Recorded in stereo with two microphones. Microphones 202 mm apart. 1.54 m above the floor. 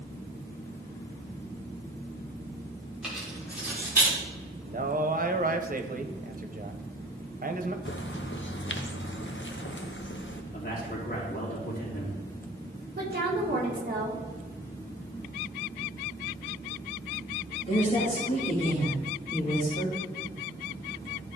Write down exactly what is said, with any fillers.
No, I arrived safely, answered Jack. And his mother. A vast regret well to put in him. Put down the hornets, though. There's that squeak again, he whispered.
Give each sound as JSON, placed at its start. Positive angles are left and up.
{"t": 3.0, "sound": "keys jangling", "side_deg": 0, "distance_m": 3.5}
{"t": 4.7, "sound": "a man speaking", "side_deg": -45, "distance_m": 0.9}
{"t": 7.8, "sound": "a bird", "side_deg": 70, "distance_m": 0.7}
{"t": 10.5, "sound": "a man speaking", "side_deg": 50, "distance_m": 3.5}
{"t": 13.0, "sound": "a woman speaking", "side_deg": -50, "distance_m": 2.5}
{"t": 17.7, "sound": "a woman speaking", "side_deg": 40, "distance_m": 2.5}